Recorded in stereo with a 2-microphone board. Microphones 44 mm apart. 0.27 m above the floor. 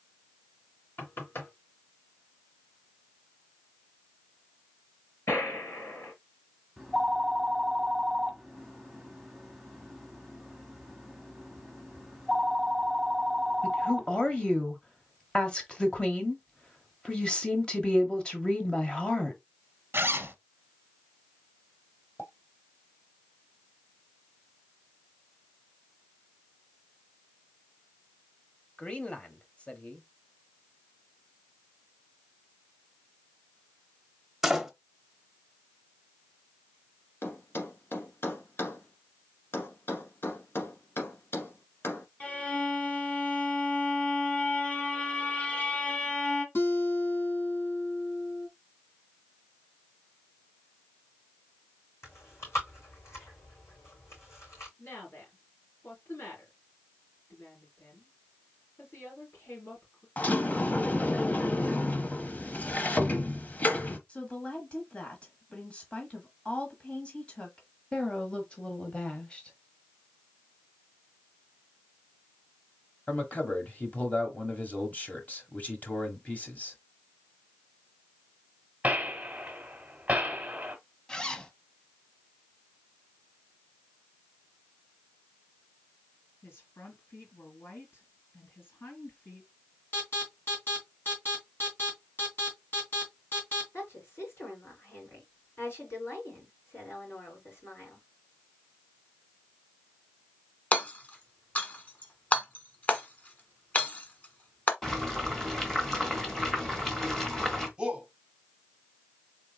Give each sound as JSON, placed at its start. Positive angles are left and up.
{"t": 1.0, "sound": "knocking", "side_deg": 50, "distance_m": 3.0}
{"t": 5.3, "sound": "a gunshot", "side_deg": 75, "distance_m": 3.5}
{"t": 6.8, "sound": "a phone ringing", "side_deg": 0, "distance_m": 1.1}
{"t": 13.6, "sound": "a woman speaking", "side_deg": 20, "distance_m": 1.2}
{"t": 19.9, "sound": "a zipper", "side_deg": -60, "distance_m": 0.7}
{"t": 22.2, "sound": "a pop", "side_deg": 40, "distance_m": 2.5}
{"t": 28.8, "sound": "a man speaking", "side_deg": 30, "distance_m": 1.0}
{"t": 34.4, "sound": "a door slam", "side_deg": -5, "distance_m": 0.7}
{"t": 37.2, "sound": "a thud", "side_deg": 65, "distance_m": 1.4}
{"t": 42.2, "sound": "a violin", "side_deg": 30, "distance_m": 1.4}
{"t": 46.5, "sound": "a guitar", "side_deg": 55, "distance_m": 2.5}
{"t": 52.0, "sound": "chewing", "side_deg": 85, "distance_m": 3.5}
{"t": 54.8, "sound": "a woman speaking", "side_deg": 65, "distance_m": 3.0}
{"t": 60.2, "sound": "a sliding door", "side_deg": 40, "distance_m": 0.8}
{"t": 64.1, "sound": "a woman speaking", "side_deg": 30, "distance_m": 1.3}
{"t": 67.9, "sound": "a woman speaking", "side_deg": 25, "distance_m": 1.2}
{"t": 73.1, "sound": "a man speaking", "side_deg": 35, "distance_m": 1.5}
{"t": 78.8, "sound": "a gunshot", "side_deg": -30, "distance_m": 1.4}
{"t": 81.1, "sound": "a zipper", "side_deg": 20, "distance_m": 0.7}
{"t": 86.4, "sound": "a woman speaking", "side_deg": 70, "distance_m": 4.0}
{"t": 89.9, "sound": "an alarm", "side_deg": 55, "distance_m": 2.5}
{"t": 93.7, "sound": "a woman speaking", "side_deg": 70, "distance_m": 3.5}
{"t": 100.7, "sound": "hammering", "side_deg": 35, "distance_m": 1.1}
{"t": 104.8, "sound": "boiling", "side_deg": 10, "distance_m": 1.3}
{"t": 107.8, "sound": "a shout", "side_deg": -20, "distance_m": 1.6}